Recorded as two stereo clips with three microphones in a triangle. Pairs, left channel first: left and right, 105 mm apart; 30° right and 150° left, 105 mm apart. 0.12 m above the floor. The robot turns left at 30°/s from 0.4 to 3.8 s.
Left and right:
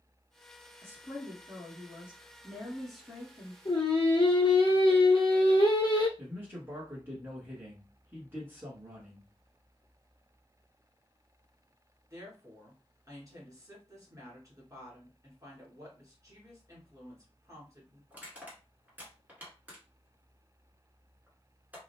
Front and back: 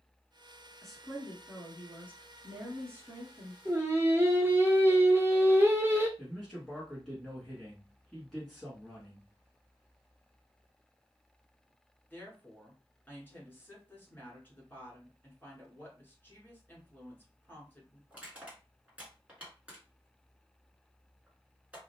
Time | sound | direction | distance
0.8 | a woman speaking | 120° right | 1.2 m
3.6 | singing | 90° left | 1.1 m
6.2 | a man speaking | 110° right | 1.1 m
12.1 | a woman speaking | 85° right | 1.5 m
18.1 | crushing | 145° right | 1.4 m